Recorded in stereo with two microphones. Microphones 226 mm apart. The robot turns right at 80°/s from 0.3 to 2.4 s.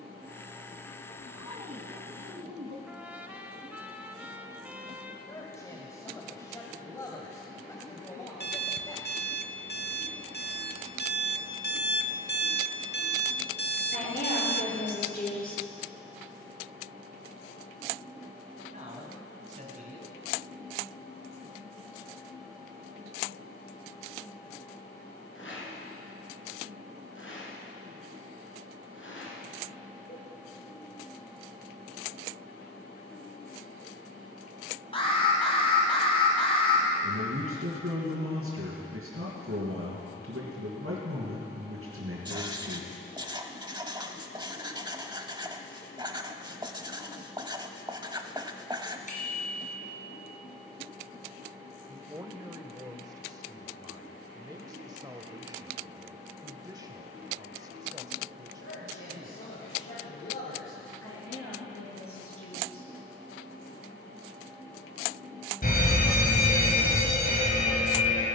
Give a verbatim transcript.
Just grow the monster, they stop for a while to wait for the right moment in which to make their escape. The ordinary world's state of mind makes the salvation of the world conditional on the success of which purchase some of your shepherd lovers. Academia Missus Jews.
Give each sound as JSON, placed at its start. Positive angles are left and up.
{"t": 1.3, "sound": "a woman speaking", "azimuth_deg": -170, "distance_m": 1.8}
{"t": 2.9, "sound": "a trumpet", "side_deg": -5, "distance_m": 0.9}
{"t": 5.3, "sound": "a man speaking", "side_deg": 15, "distance_m": 1.6}
{"t": 8.4, "sound": "an alarm clock", "side_deg": 45, "distance_m": 0.8}
{"t": 13.9, "sound": "a woman speaking", "side_deg": 40, "distance_m": 5.5}
{"t": 18.7, "sound": "a man speaking", "side_deg": -35, "distance_m": 2.5}
{"t": 25.4, "sound": "a rattle", "side_deg": 60, "distance_m": 3.5}
{"t": 30.1, "sound": "a cowbell", "side_deg": 45, "distance_m": 5.5}
{"t": 34.9, "sound": "an alarm", "side_deg": 25, "distance_m": 3.0}
{"t": 37.0, "sound": "a man speaking", "side_deg": -70, "distance_m": 2.5}
{"t": 42.2, "sound": "writing", "side_deg": -20, "distance_m": 0.8}
{"t": 49.1, "sound": "a bicycle bell", "side_deg": 35, "distance_m": 3.5}
{"t": 51.9, "sound": "a man speaking", "side_deg": -15, "distance_m": 0.9}
{"t": 58.6, "sound": "a man speaking", "side_deg": 65, "distance_m": 6.0}
{"t": 61.0, "sound": "a woman speaking", "side_deg": 75, "distance_m": 5.0}
{"t": 65.6, "sound": "a fire alarm", "side_deg": 40, "distance_m": 2.5}